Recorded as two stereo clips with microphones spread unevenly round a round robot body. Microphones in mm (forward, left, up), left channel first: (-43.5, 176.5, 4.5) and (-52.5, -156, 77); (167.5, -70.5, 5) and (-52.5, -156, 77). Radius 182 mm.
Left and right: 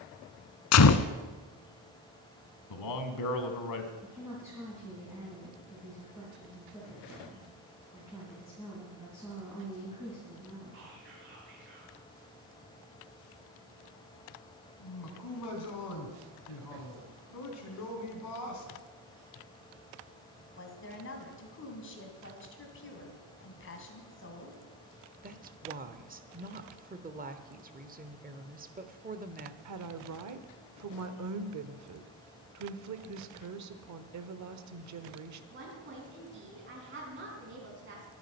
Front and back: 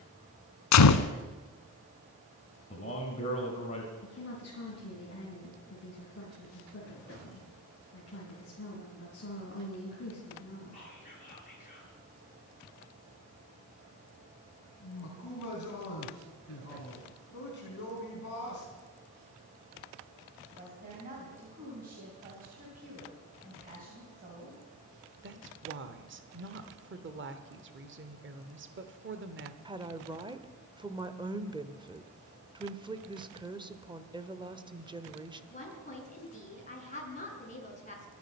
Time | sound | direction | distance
0.7 | a gunshot | 40° left | 0.7 m
2.7 | a man speaking | 80° left | 2 m
4.0 | a woman speaking | 5° right | 3 m
10.7 | whispering | 30° right | 8 m
14.8 | a man speaking | 55° left | 3 m
20.6 | a woman speaking | 130° left | 3 m
25.2 | a woman speaking | 155° right | 1.2 m
29.6 | a woman speaking | 75° right | 1.1 m
35.5 | a woman speaking | 30° right | 5 m